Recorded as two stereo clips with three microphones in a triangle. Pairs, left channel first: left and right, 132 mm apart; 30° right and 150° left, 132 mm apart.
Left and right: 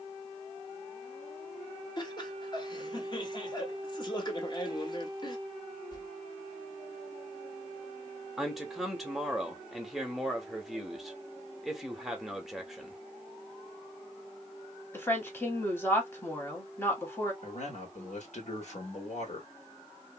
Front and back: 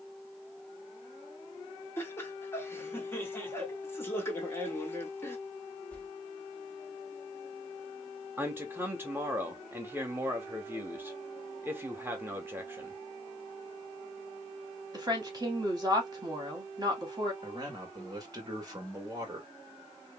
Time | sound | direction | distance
2.0 | laughter | 40° left | 1.1 m
5.9 | a whoosh | 45° left | 0.7 m
8.4 | a man speaking | 175° right | 0.8 m
14.9 | a woman speaking | 145° left | 1.1 m
17.4 | a man speaking | 95° left | 1.4 m